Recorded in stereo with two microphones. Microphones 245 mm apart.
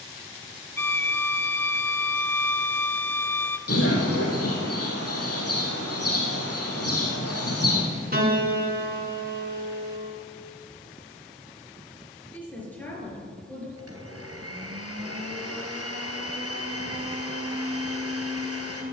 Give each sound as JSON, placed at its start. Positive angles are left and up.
{"t": 0.8, "sound": "a violin", "side_deg": 10, "distance_m": 0.6}
{"t": 3.7, "sound": "a bird", "side_deg": 80, "distance_m": 4.0}
{"t": 8.1, "sound": "a piano", "side_deg": -40, "distance_m": 2.5}
{"t": 12.3, "sound": "a woman speaking", "side_deg": 5, "distance_m": 5.0}
{"t": 13.8, "sound": "a blender", "side_deg": -75, "distance_m": 2.5}